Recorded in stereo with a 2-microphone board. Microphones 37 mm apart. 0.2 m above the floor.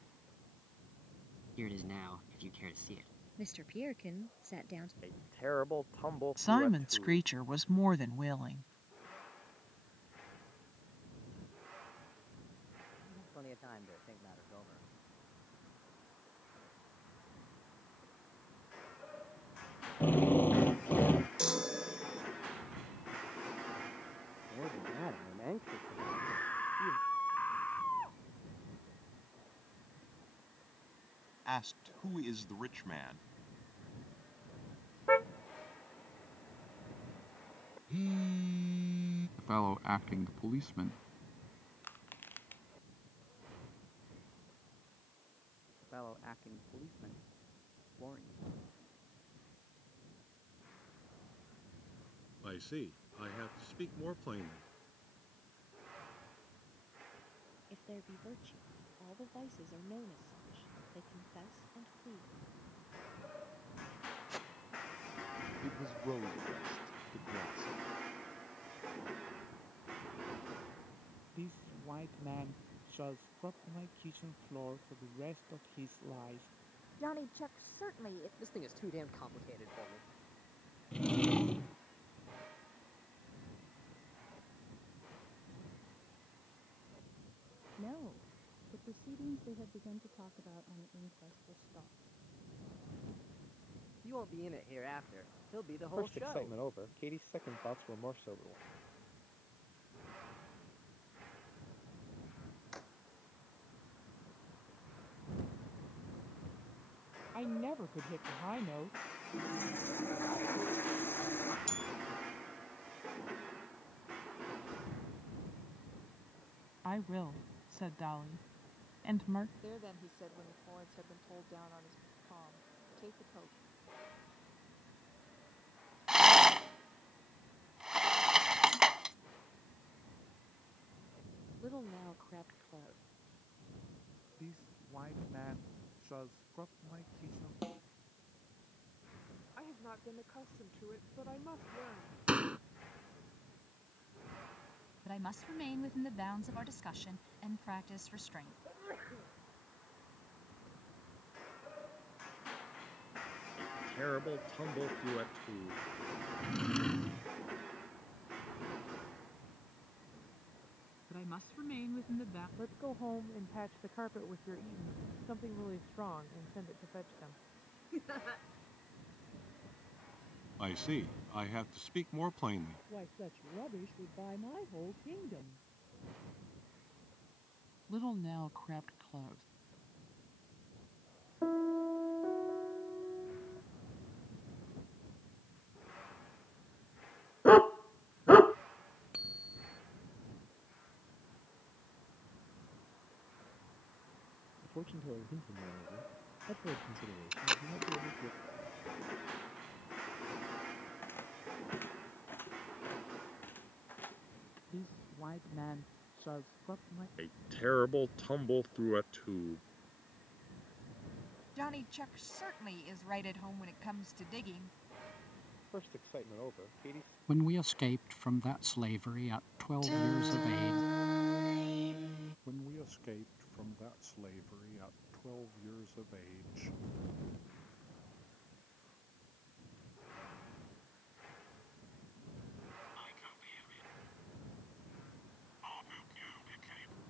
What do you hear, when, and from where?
1.6 s a man speaking: 40° right (ahead or behind)
3.4 s a woman speaking: 15° right (ahead or behind)
5.0 s a man speaking: 50° left (ahead or behind)
6.4 s a woman speaking: 5° right (ahead or behind)
13.1 s a man speaking: 60° left (ahead or behind)
20.0 s a drill: 65° left (ahead or behind)
21.4 s a chime: 25° right (ahead or behind)
24.5 s a man speaking: 40° right (ahead or behind)
26.0 s a scream: 40° left (ahead or behind)
31.4 s a man speaking: 10° left (ahead or behind)
35.1 s a car horn: 55° left (ahead or behind)
37.9 s a phone buzzing: 30° right (ahead or behind)
39.4 s a man speaking: 15° right (ahead or behind)
41.8 s crushing: 70° left (ahead or behind)
45.8 s a man speaking: 35° left (ahead or behind)
52.4 s a man speaking: 5° left (ahead or behind)
57.7 s a woman speaking: centre (ahead or behind)
64.3 s a whoosh: centre (ahead or behind)
65.6 s a man speaking: 30° right (ahead or behind)
71.3 s a man speaking: 75° right (ahead or behind)
77.0 s a woman speaking: 60° left (ahead or behind)
78.4 s a man speaking: 30° left (ahead or behind)
80.9 s a drawer: 30° left (ahead or behind)
87.8 s a woman speaking: 40° right (ahead or behind)
94.0 s a man speaking: 5° left (ahead or behind)
96.0 s a man speaking: 75° left (ahead or behind)
102.7 s a drawer: 10° left (ahead or behind)
107.3 s a woman speaking: 30° right (ahead or behind)
109.3 s a toilet flushing: 75° left (ahead or behind)
111.7 s a bell: 20° left (ahead or behind)
116.8 s a woman speaking: 30° right (ahead or behind)
119.6 s a woman speaking: 30° right (ahead or behind)
126.1 s a rattle: 15° right (ahead or behind)
131.6 s a woman speaking: 5° right (ahead or behind)
134.4 s a man speaking: 30° right (ahead or behind)
137.6 s a snare drum: 5° right (ahead or behind)
139.6 s a woman speaking: 25° left (ahead or behind)
142.3 s a door slam: 35° right (ahead or behind)
145.1 s a woman speaking: centre (ahead or behind)
148.7 s a sneeze: 55° right (ahead or behind)
153.6 s a man speaking: 20° left (ahead or behind)
156.4 s a drawer: 20° left (ahead or behind)
161.1 s a woman speaking: 45° left (ahead or behind)
162.6 s a woman speaking: 30° left (ahead or behind)
167.9 s laughter: 20° left (ahead or behind)
170.6 s a man speaking: 20° right (ahead or behind)
172.9 s a woman speaking: 30° left (ahead or behind)
177.9 s a woman speaking: 10° right (ahead or behind)
181.4 s a piano: 20° right (ahead or behind)
187.4 s a dog barking: 50° left (ahead or behind)
189.1 s a bicycle bell: 25° right (ahead or behind)
194.6 s a man speaking: 30° right (ahead or behind)
197.3 s tape being pulled: 25° right (ahead or behind)
200.9 s footsteps: 90° left; by 204.6 s 55° left (ahead or behind)
204.7 s a man speaking: 45° left (ahead or behind)
207.2 s a man speaking: 25° left (ahead or behind)
211.6 s a woman speaking: 10° left (ahead or behind)
215.7 s a man speaking: 50° left (ahead or behind)
217.3 s a man speaking: 15° left (ahead or behind)
219.8 s singing: 10° right (ahead or behind)
222.4 s a man speaking: centre (ahead or behind)
233.0 s whispering: 35° left (ahead or behind)
235.6 s whispering: 10° left (ahead or behind)